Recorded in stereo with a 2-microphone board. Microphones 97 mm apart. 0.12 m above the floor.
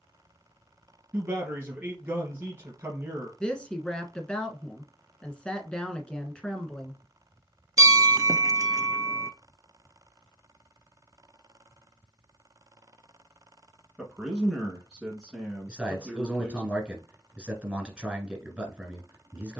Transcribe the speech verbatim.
Two batteries of eight guns each have come nearer. This he wrapped about him and sat down again, trembling. A prisoner, said Sam. Besides, it was only Tom Larkin who set them on to try and get your butt from you. And he's got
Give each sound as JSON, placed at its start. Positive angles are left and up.
{"t": 1.1, "sound": "a man speaking", "side_deg": -20, "distance_m": 2.5}
{"t": 3.4, "sound": "a woman speaking", "side_deg": 10, "distance_m": 1.2}
{"t": 7.8, "sound": "a bell", "side_deg": -35, "distance_m": 0.6}
{"t": 14.0, "sound": "a man speaking", "side_deg": -10, "distance_m": 1.5}
{"t": 15.7, "sound": "a man speaking", "side_deg": -10, "distance_m": 1.5}